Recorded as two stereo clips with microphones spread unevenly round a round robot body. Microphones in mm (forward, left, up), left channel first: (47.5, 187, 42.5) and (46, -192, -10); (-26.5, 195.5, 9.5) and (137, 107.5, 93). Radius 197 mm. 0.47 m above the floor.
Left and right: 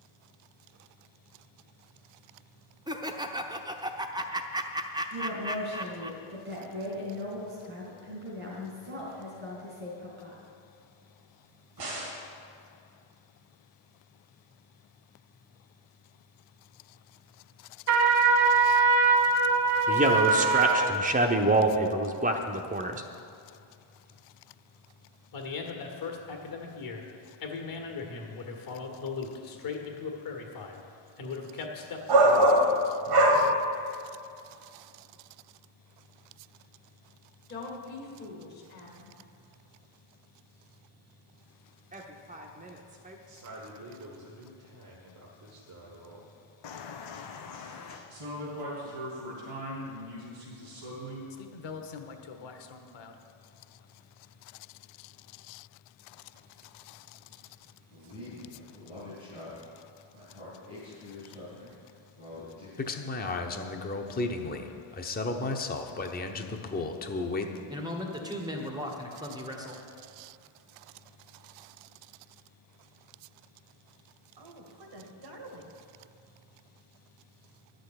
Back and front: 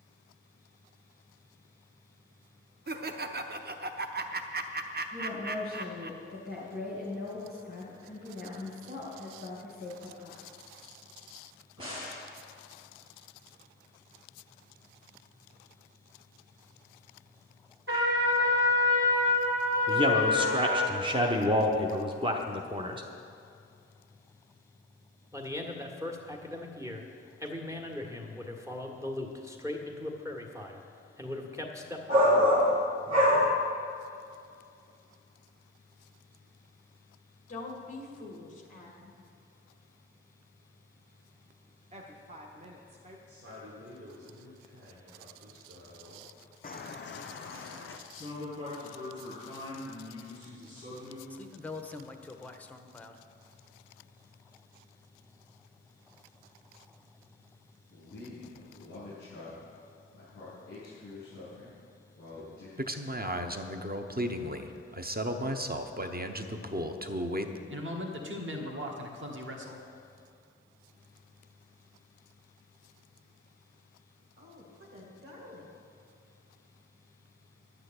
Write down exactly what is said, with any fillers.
You have notion that that great and noble Scarlet Pimpernel himself has gone to save Papa. The yellow, scratched and shabby wallpaper was black in the corners. By the end of that first academic year, every man under him would have followed the lute straight into a prairie fire and would have kept step. Don't be foolish, Anne. Every five minutes, right? Some of the questions were for time and you just use a suddenly. Sleep envelops him like to a black storm cloud. Fixing my eyes on the girl pleadingly, I settled myself by the edge of the pool to await them. In a moment, the two men would lock in a clumsy wrestle. Oh, what a darling!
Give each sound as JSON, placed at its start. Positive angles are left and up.
{"t": 2.9, "sound": "laughter", "azimuth_deg": -45, "distance_m": 0.7}
{"t": 5.1, "sound": "a woman speaking", "azimuth_deg": -155, "distance_m": 4.0}
{"t": 11.8, "sound": "a crack", "azimuth_deg": -110, "distance_m": 3.0}
{"t": 17.9, "sound": "a trumpet", "azimuth_deg": -90, "distance_m": 1.3}
{"t": 19.9, "sound": "a man speaking", "azimuth_deg": -115, "distance_m": 0.8}
{"t": 25.3, "sound": "a man speaking", "azimuth_deg": 65, "distance_m": 2.0}
{"t": 32.1, "sound": "a shout", "azimuth_deg": -105, "distance_m": 1.9}
{"t": 37.5, "sound": "a woman speaking", "azimuth_deg": 160, "distance_m": 2.0}
{"t": 41.9, "sound": "a woman speaking", "azimuth_deg": -100, "distance_m": 0.9}
{"t": 43.3, "sound": "a man speaking", "azimuth_deg": -70, "distance_m": 1.7}
{"t": 46.6, "sound": "footsteps", "azimuth_deg": 95, "distance_m": 1.2}
{"t": 48.1, "sound": "a man speaking", "azimuth_deg": -115, "distance_m": 3.5}
{"t": 51.3, "sound": "a man speaking", "azimuth_deg": 85, "distance_m": 1.3}
{"t": 57.9, "sound": "a man speaking", "azimuth_deg": 160, "distance_m": 5.5}
{"t": 62.8, "sound": "a man speaking", "azimuth_deg": 25, "distance_m": 1.1}
{"t": 67.7, "sound": "a man speaking", "azimuth_deg": -25, "distance_m": 1.6}
{"t": 74.4, "sound": "a woman speaking", "azimuth_deg": -85, "distance_m": 2.0}